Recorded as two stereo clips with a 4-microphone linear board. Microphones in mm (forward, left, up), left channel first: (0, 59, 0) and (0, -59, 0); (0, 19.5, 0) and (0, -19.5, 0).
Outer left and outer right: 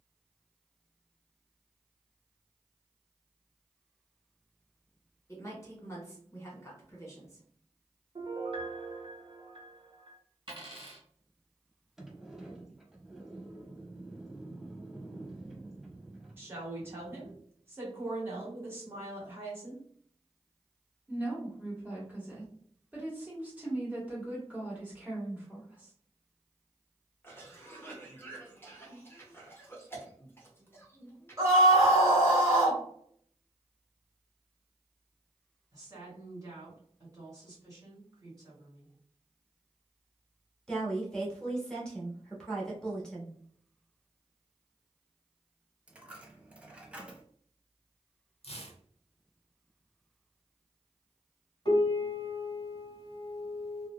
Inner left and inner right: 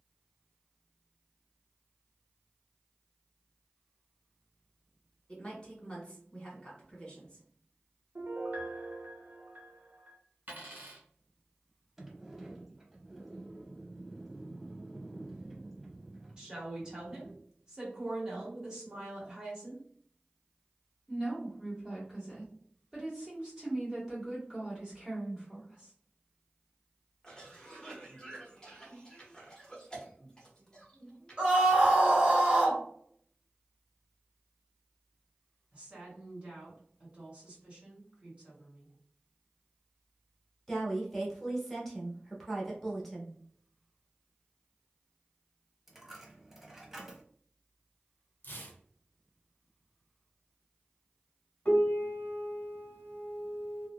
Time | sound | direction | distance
5.3 | a woman speaking | 25° left (ahead or behind) | 1.5 m
8.2 | a piano | 50° right (ahead or behind) | 0.7 m
10.5 | a dropped coin | 45° right (ahead or behind) | 1.6 m
12.0 | a sliding door | 5° right (ahead or behind) | 0.6 m
16.4 | a woman speaking | 20° right (ahead or behind) | 1.3 m
21.1 | a woman speaking | 15° right (ahead or behind) | 1.6 m
27.2 | a cough | 20° left (ahead or behind) | 1.0 m
31.4 | a scream | 25° right (ahead or behind) | 1.8 m
35.7 | a woman speaking | 30° right (ahead or behind) | 1.9 m
40.7 | a woman speaking | 5° left (ahead or behind) | 1.0 m
45.9 | a dropped coin | 10° right (ahead or behind) | 0.6 m
48.4 | tearing paper | 55° left (ahead or behind) | 0.6 m
51.6 | a piano | 45° left (ahead or behind) | 1.0 m